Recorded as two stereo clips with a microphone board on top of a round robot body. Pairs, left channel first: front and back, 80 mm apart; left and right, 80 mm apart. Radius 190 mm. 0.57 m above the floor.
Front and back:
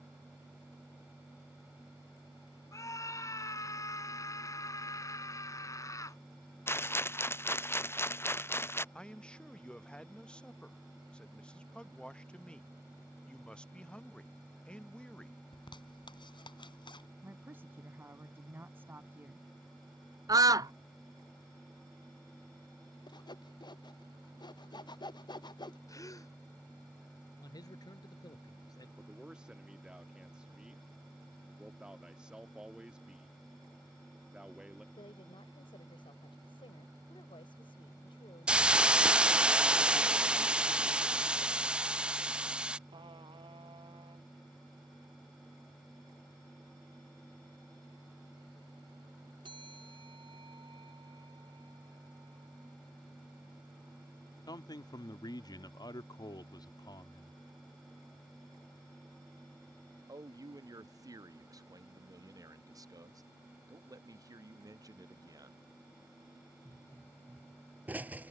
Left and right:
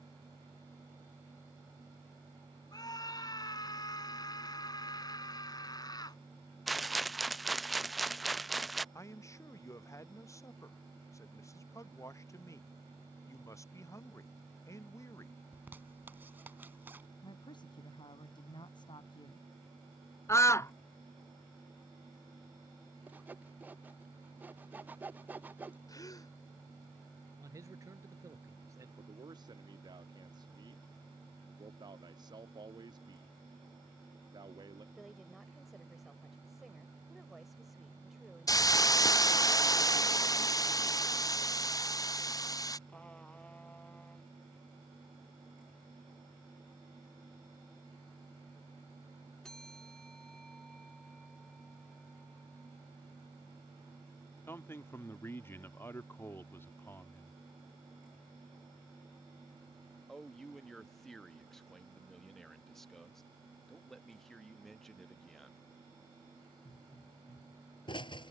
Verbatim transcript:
"I am sure you have had no supper," said Missus Pugwash to me. "You must be hungry and weary." My persecutor, however, did not stop here. Ah! On his return to the Philippines, Ed... But the worst enemy thou canst meet, wilt thou thyself always be. Thou wayla... Billy did not consider herself much of a singer, but her voice was sweet and true. Something from the region of utter cold was upon him. "Oh, you and your theory," exclaimed the millionaire in disgust. "Don't let me hear you mention it again."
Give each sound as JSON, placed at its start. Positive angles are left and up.
{"t": 2.7, "sound": "a scream", "azimuth_deg": 50}
{"t": 6.7, "sound": "a rattle", "azimuth_deg": 0}
{"t": 8.9, "sound": "a man speaking", "azimuth_deg": 75}
{"t": 15.5, "sound": "a zipper", "azimuth_deg": -25}
{"t": 17.2, "sound": "a man speaking", "azimuth_deg": 115}
{"t": 20.3, "sound": "a scream", "azimuth_deg": 140}
{"t": 23.1, "sound": "sawing", "azimuth_deg": -25}
{"t": 25.9, "sound": "a gasp", "azimuth_deg": 45}
{"t": 27.4, "sound": "a man speaking", "azimuth_deg": -40}
{"t": 29.0, "sound": "a man speaking", "azimuth_deg": -100}
{"t": 35.0, "sound": "a woman speaking", "azimuth_deg": 0}
{"t": 38.5, "sound": "a hiss", "azimuth_deg": 105}
{"t": 42.9, "sound": "a trumpet", "azimuth_deg": 165}
{"t": 49.4, "sound": "a bell", "azimuth_deg": 175}
{"t": 54.5, "sound": "a man speaking", "azimuth_deg": 30}
{"t": 60.1, "sound": "a man speaking", "azimuth_deg": 175}
{"t": 66.7, "sound": "a pop", "azimuth_deg": 110}